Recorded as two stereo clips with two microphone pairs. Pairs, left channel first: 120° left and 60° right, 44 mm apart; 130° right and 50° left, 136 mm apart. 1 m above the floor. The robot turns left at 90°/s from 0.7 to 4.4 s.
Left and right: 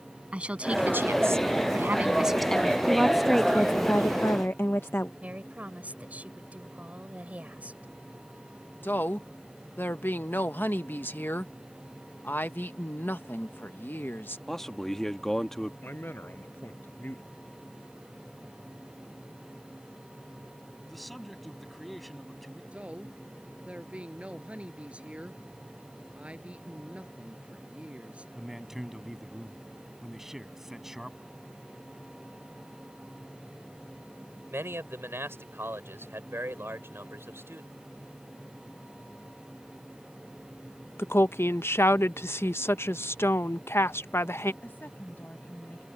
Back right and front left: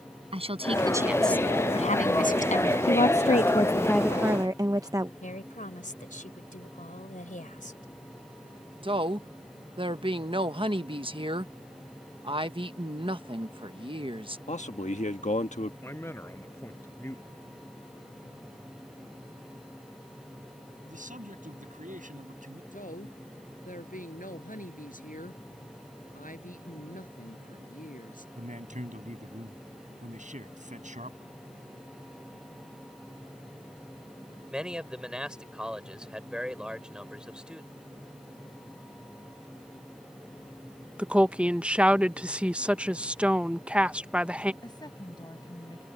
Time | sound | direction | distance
0.3 | a woman speaking | 5° left | ?
2.9 | a woman speaking | 115° right | ?
5.2 | a woman speaking | 115° right | ?
8.8 | a woman speaking | 95° left | ?
14.5 | a man speaking | 155° right | ?
15.8 | a man speaking | 160° left | ?
20.9 | a man speaking | 35° left | ?
22.7 | a woman speaking | 120° right | ?
28.4 | a man speaking | 25° left | ?
34.5 | a man speaking | 35° right | ?
41.0 | a woman speaking | 130° left | ?
44.6 | a woman speaking | 170° left | ?